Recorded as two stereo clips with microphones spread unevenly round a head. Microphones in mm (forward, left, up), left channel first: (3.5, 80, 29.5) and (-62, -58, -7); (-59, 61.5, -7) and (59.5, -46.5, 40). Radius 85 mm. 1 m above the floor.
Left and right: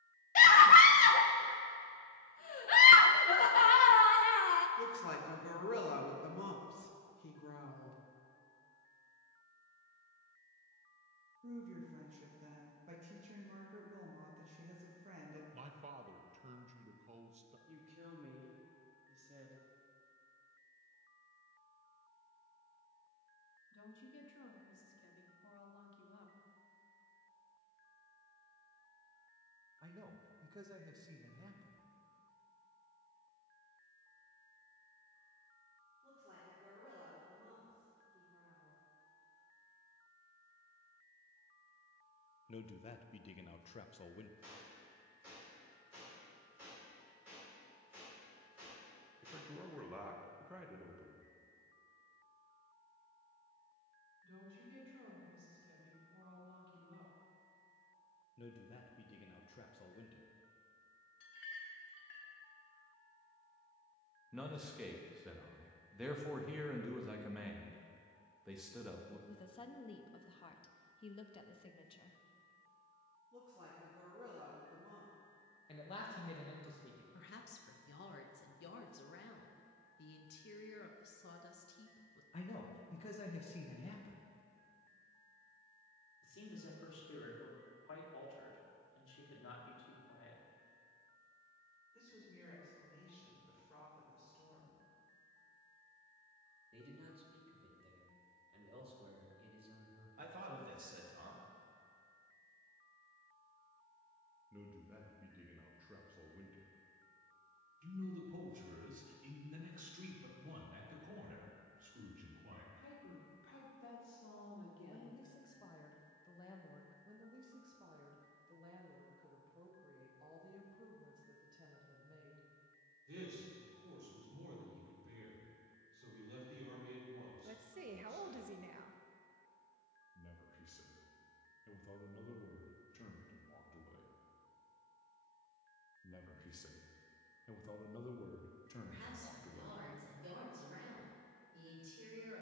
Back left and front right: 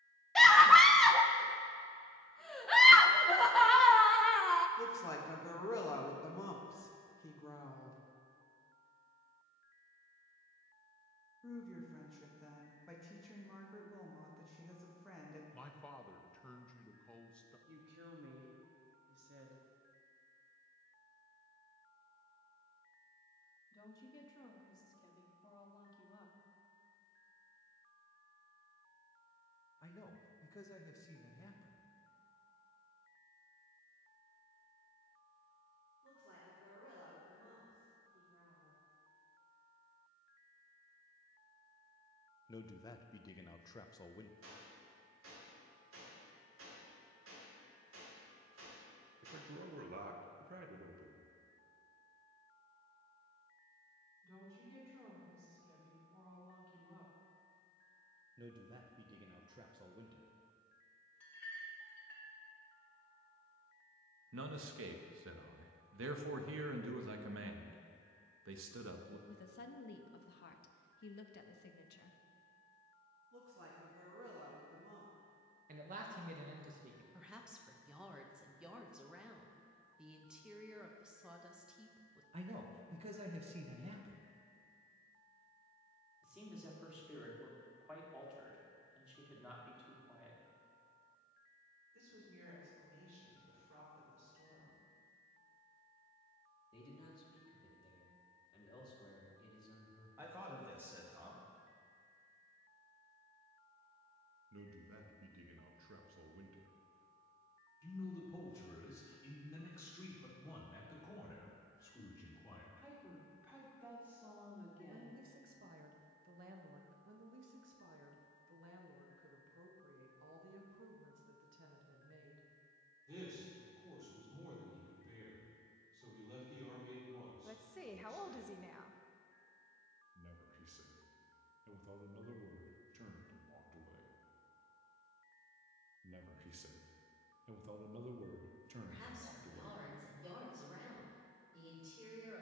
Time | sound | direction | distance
0.3 | a scream | 75° left | 0.5 m
4.8 | a woman speaking | 80° left | 1.3 m
11.4 | a woman speaking | 140° right | 1.2 m
15.5 | a man speaking | 145° right | 0.7 m
17.7 | a woman speaking | 70° right | 1.4 m
23.7 | a woman speaking | 70° left | 1.3 m
29.8 | a man speaking | 165° right | 1.0 m
36.0 | a woman speaking | 45° right | 2.5 m
42.5 | a man speaking | 115° left | 0.6 m
44.4 | a gunshot | 35° right | 2.5 m
49.2 | a man speaking | 55° right | 1.0 m
54.2 | a woman speaking | 120° right | 3.5 m
58.4 | a man speaking | 25° left | 0.7 m
61.2 | a clink | 55° left | 1.6 m
64.3 | a man speaking | 30° right | 0.8 m
69.3 | a woman speaking | 125° left | 0.8 m
73.3 | a woman speaking | 55° right | 1.5 m
75.7 | a man speaking | straight ahead | 1.1 m
77.1 | a woman speaking | 55° left | 0.9 m
82.3 | a man speaking | 15° left | 0.9 m
86.2 | a man speaking | 45° left | 2 m
91.9 | a woman speaking | 30° right | 3.5 m
96.7 | a man speaking | 165° right | 2 m
100.2 | a man speaking | 125° right | 1.6 m
104.5 | a man speaking | 35° right | 0.8 m
107.8 | a man speaking | 150° right | 2.5 m
112.7 | a woman speaking | 40° left | 2 m
114.9 | a woman speaking | 10° right | 1.1 m
117.0 | a woman speaking | 60° right | 1.4 m
123.1 | a man speaking | 115° right | 3 m
127.4 | a woman speaking | 140° right | 0.6 m
130.2 | a man speaking | 10° left | 1.1 m
136.0 | a man speaking | straight ahead | 0.8 m
138.8 | a woman speaking | 115° right | 3.5 m